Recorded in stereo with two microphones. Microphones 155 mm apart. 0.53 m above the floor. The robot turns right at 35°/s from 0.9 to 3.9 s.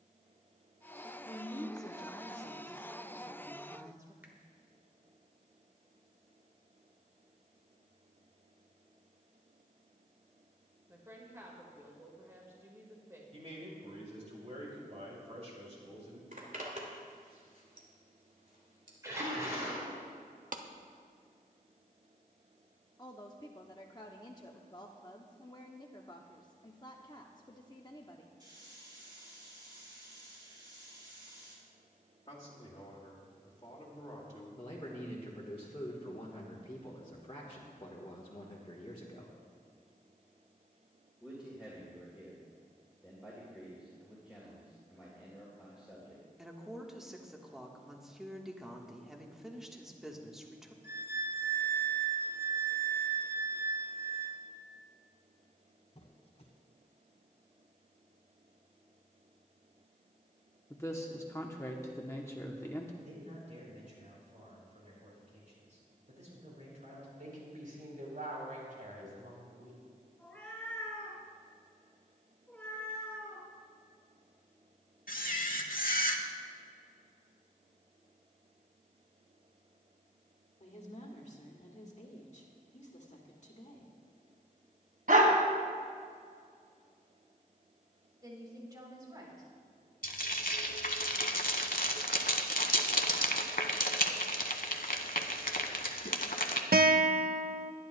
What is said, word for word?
My friend Copperfield will perhaps do me the He favor. made inquiries as to where he could buy fresh vegetables and All those people that are crowding into it with golf clubs and wearing knickerbockers and flat caps would deceive anybody. Constantly, however, the thought of Muratu The labor needed to produce food for one hundred people is a fraction of what it was one hundred years ago. Would to heaven you were here, then by degrees and with gentleness I might enter upon a subject. At a quarter to six o'clock, Monsieur de Gondi, having finished his business, returned. But this is contrary to the nature of the entity. They did not dare to venture now far from their fortifications, but this was no great trial to them. They can be seen devouring cherries along the beach. His manner, sir, at his age. He's the second today. Then you think John is right?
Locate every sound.
1.2 s a woman speaking: 125° left, 0.9 m; by 4.1 s 145° right, 0.9 m
4.2 s a finger snap: 15° right (ahead or behind), 1.6 m
10.9 s a woman speaking: 20° right (ahead or behind), 1.8 m
13.3 s a man speaking: 45° right (ahead or behind), 2.5 m
16.3 s a zipper: 60° right (ahead or behind), 2.5 m
19.0 s a splash: 20° right (ahead or behind), 5 m
20.5 s a clap: 60° right (ahead or behind), 0.9 m
23.0 s a woman speaking: 25° left (ahead or behind), 0.7 m
28.4 s a hiss: 25° right (ahead or behind), 4 m
32.3 s a man speaking: 25° left (ahead or behind), 1.9 m
34.6 s a man speaking: 35° left (ahead or behind), 1.3 m
41.2 s a man speaking: 5° right (ahead or behind), 3 m
46.4 s a woman speaking: 5° right (ahead or behind), 1.2 m
50.8 s a violin: 20° right (ahead or behind), 4 m
56.0 s a squeak: 40° left (ahead or behind), 1.3 m
60.7 s a man speaking: 15° left (ahead or behind), 0.9 m
63.0 s a man speaking: 50° right (ahead or behind), 5 m
67.2 s a woman speaking: 65° right (ahead or behind), 3.5 m
70.2 s a cat meowing: 5° left (ahead or behind), 4 m
75.1 s a camera shutter: 65° left (ahead or behind), 1.1 m
80.6 s a woman speaking: 50° left (ahead or behind), 1.8 m
85.1 s a dog barking: 60° right (ahead or behind), 1.7 m
88.2 s a woman speaking: 25° right (ahead or behind), 3 m
90.0 s frying: 70° left (ahead or behind), 0.9 m
96.7 s a guitar: 80° right, 0.5 m